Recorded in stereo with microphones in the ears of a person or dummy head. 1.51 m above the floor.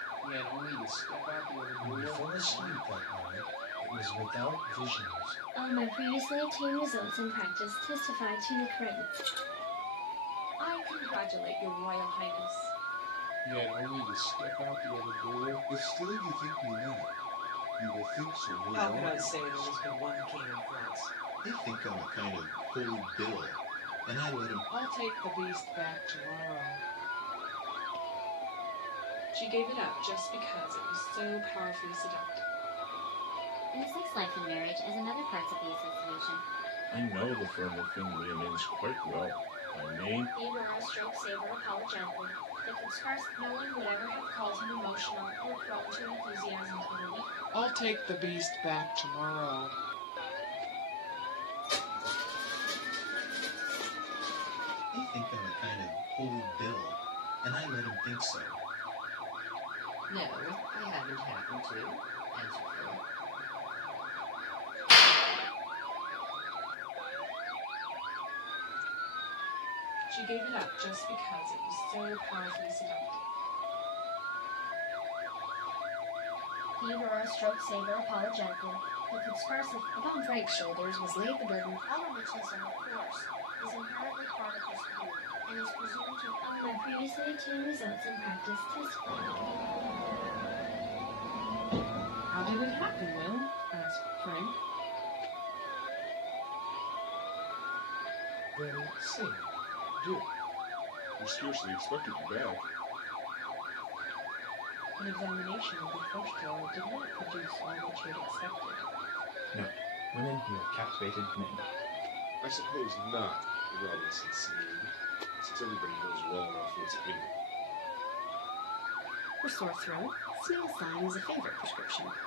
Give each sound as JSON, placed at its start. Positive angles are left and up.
{"t": 0.2, "sound": "a man speaking", "side_deg": 45, "distance_m": 0.8}
{"t": 1.8, "sound": "a man speaking", "side_deg": 60, "distance_m": 1.1}
{"t": 5.5, "sound": "a woman speaking", "side_deg": 55, "distance_m": 1.2}
{"t": 9.1, "sound": "a dropped coin", "side_deg": 45, "distance_m": 1.8}
{"t": 10.6, "sound": "a woman speaking", "side_deg": 60, "distance_m": 0.9}
{"t": 13.4, "sound": "a man speaking", "side_deg": -50, "distance_m": 0.7}
{"t": 15.7, "sound": "a man speaking", "side_deg": -65, "distance_m": 0.6}
{"t": 18.7, "sound": "a woman speaking", "side_deg": 40, "distance_m": 1.0}
{"t": 21.4, "sound": "a man speaking", "side_deg": 10, "distance_m": 1.2}
{"t": 24.7, "sound": "a woman speaking", "side_deg": 25, "distance_m": 1.2}
{"t": 29.4, "sound": "a woman speaking", "side_deg": 45, "distance_m": 1.0}
{"t": 33.7, "sound": "a woman speaking", "side_deg": 15, "distance_m": 0.6}
{"t": 36.9, "sound": "a man speaking", "side_deg": 75, "distance_m": 1.2}
{"t": 40.4, "sound": "a woman speaking", "side_deg": 35, "distance_m": 1.0}
{"t": 43.4, "sound": "a woman speaking", "side_deg": 85, "distance_m": 1.3}
{"t": 47.5, "sound": "a woman speaking", "side_deg": 30, "distance_m": 0.6}
{"t": 51.6, "sound": "keys jangling", "side_deg": 65, "distance_m": 1.5}
{"t": 54.9, "sound": "a man speaking", "side_deg": 80, "distance_m": 1.3}
{"t": 60.1, "sound": "a woman speaking", "side_deg": 80, "distance_m": 1.5}
{"t": 64.9, "sound": "a clap", "side_deg": 55, "distance_m": 0.6}
{"t": 70.1, "sound": "a woman speaking", "side_deg": 90, "distance_m": 1.4}
{"t": 76.8, "sound": "a woman speaking", "side_deg": 75, "distance_m": 1.6}
{"t": 80.0, "sound": "a woman speaking", "side_deg": 65, "distance_m": 0.9}
{"t": 81.9, "sound": "a woman speaking", "side_deg": 50, "distance_m": 0.8}
{"t": 86.4, "sound": "a woman speaking", "side_deg": 20, "distance_m": 1.2}
{"t": 89.1, "sound": "a door slam", "side_deg": -15, "distance_m": 0.8}
{"t": 92.3, "sound": "a woman speaking", "side_deg": -25, "distance_m": 0.8}
{"t": 98.6, "sound": "a man speaking", "side_deg": 20, "distance_m": 1.1}
{"t": 101.2, "sound": "a man speaking", "side_deg": 45, "distance_m": 0.5}
{"t": 105.0, "sound": "a woman speaking", "side_deg": 20, "distance_m": 1.2}
{"t": 109.5, "sound": "a man speaking", "side_deg": 30, "distance_m": 1.2}
{"t": 112.4, "sound": "a man speaking", "side_deg": 15, "distance_m": 0.6}
{"t": 119.4, "sound": "a woman speaking", "side_deg": 65, "distance_m": 0.5}